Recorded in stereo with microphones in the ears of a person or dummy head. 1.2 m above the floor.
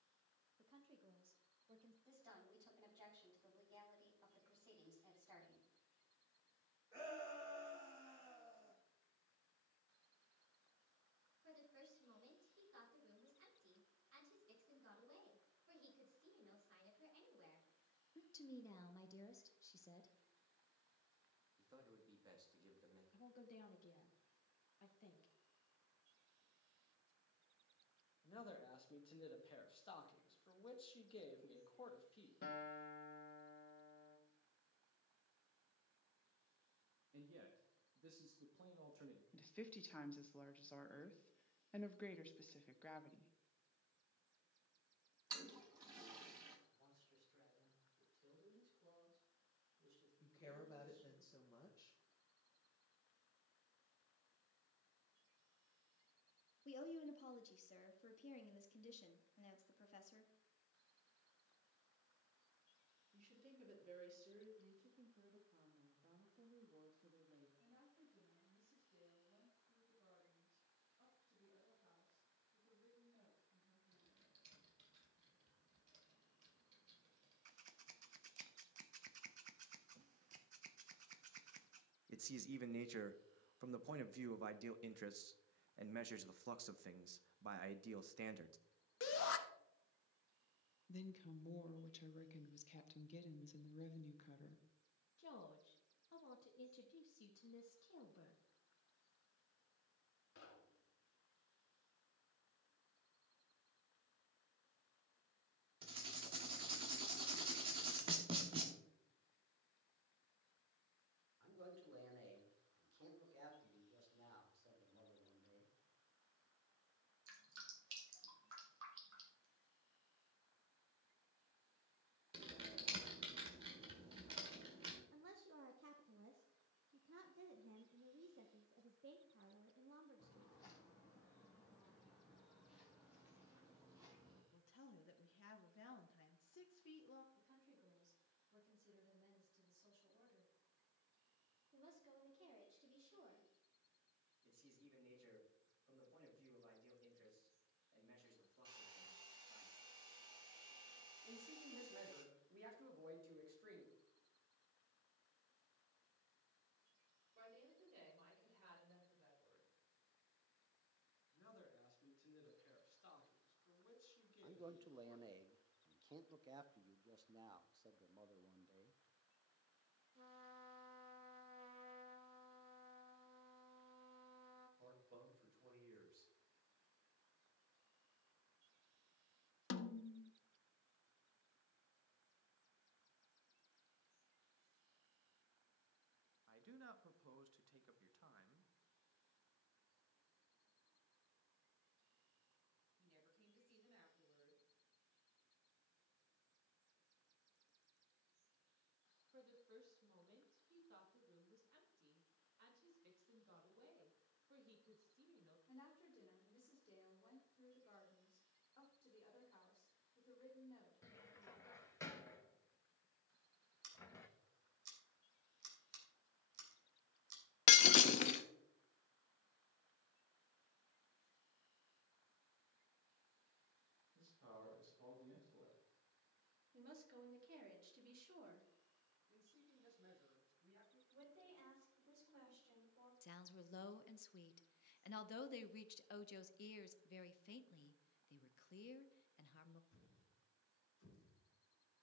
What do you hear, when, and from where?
0.6 s a woman speaking: 30° right (ahead or behind), 1.7 m; by 1.9 s 35° right (ahead or behind), 1.1 m
2.0 s a woman speaking: 25° right (ahead or behind), 4 m
6.9 s a shout: 20° right (ahead or behind), 3 m
11.4 s a woman speaking: 80° right, 4.5 m
18.1 s a woman speaking: 20° left (ahead or behind), 1.0 m
21.6 s a man speaking: 25° right (ahead or behind), 1.7 m
23.1 s a woman speaking: 40° left (ahead or behind), 1.2 m
28.2 s a man speaking: 25° left (ahead or behind), 1.5 m
32.4 s a guitar: 50° left (ahead or behind), 1.7 m
37.1 s a man speaking: 80° right, 1.2 m
39.3 s a woman speaking: 10° left (ahead or behind), 1.0 m
45.3 s a toilet flushing: 25° right (ahead or behind), 2.5 m
46.7 s a man speaking: 75° right (ahead or behind), 5.5 m
50.2 s a woman speaking: 15° left (ahead or behind), 1.3 m
56.6 s a woman speaking: 45° left (ahead or behind), 1.5 m
63.1 s a woman speaking: 45° right (ahead or behind), 2.5 m
64.6 s a woman speaking: 45° right (ahead or behind), 1.3 m
67.6 s a woman speaking: 60° right (ahead or behind), 5.5 m
73.9 s typing on a keyboard: 40° right (ahead or behind), 5 m
77.5 s scissors: 45° right (ahead or behind), 0.6 m
82.1 s a man speaking: 65° right (ahead or behind), 0.6 m
89.0 s a shout: 85° left, 1.3 m
90.9 s a woman speaking: 40° left (ahead or behind), 1.0 m
95.2 s a woman speaking: 75° left (ahead or behind), 1.2 m
100.3 s knocking: 70° left (ahead or behind), 1.8 m
105.8 s writing: 35° right (ahead or behind), 1.1 m
111.4 s a man speaking: 80° right, 3.5 m
117.3 s dripping: 75° right (ahead or behind), 3 m
122.3 s typing on a keyboard: 30° right (ahead or behind), 1.5 m
125.1 s a woman speaking: 65° right (ahead or behind), 1.0 m
130.2 s footsteps: 25° left (ahead or behind), 2.5 m; by 134.4 s 25° right (ahead or behind), 2.5 m
134.5 s a woman speaking: 65° left (ahead or behind), 0.9 m
137.3 s a woman speaking: 60° right (ahead or behind), 6.5 m
141.7 s a woman speaking: 40° right (ahead or behind), 3.5 m
144.4 s a man speaking: 80° right, 7 m
148.7 s a hair dryer: 25° right (ahead or behind), 1.1 m
151.2 s a man speaking: 55° right (ahead or behind), 3 m
157.3 s a woman speaking: 50° right (ahead or behind), 6.5 m
161.3 s a man speaking: 80° left, 2.5 m
164.4 s a man speaking: 25° right (ahead or behind), 0.5 m
170.2 s a trumpet: 35° right (ahead or behind), 1.1 m
174.8 s a man speaking: 55° right (ahead or behind), 5 m
179.7 s a snare drum: 85° left, 0.7 m
186.5 s a man speaking: 85° right, 0.9 m
193.0 s a woman speaking: 40° right (ahead or behind), 6 m
199.3 s a woman speaking: 60° right (ahead or behind), 2.5 m
205.7 s a woman speaking: 25° left (ahead or behind), 2.5 m
211.0 s a cupboard door: 15° left (ahead or behind), 0.7 m
213.8 s scissors: 70° right (ahead or behind), 3 m
217.7 s breaking glass: 45° left (ahead or behind), 0.8 m
224.2 s a man speaking: 85° right, 4.5 m
226.7 s a woman speaking: 55° right (ahead or behind), 3 m
229.3 s a man speaking: 75° right (ahead or behind), 6 m
231.1 s a woman speaking: 80° right, 4 m
233.2 s a woman speaking: 55° left (ahead or behind), 0.8 m
239.9 s a thud: 70° left (ahead or behind), 2.5 m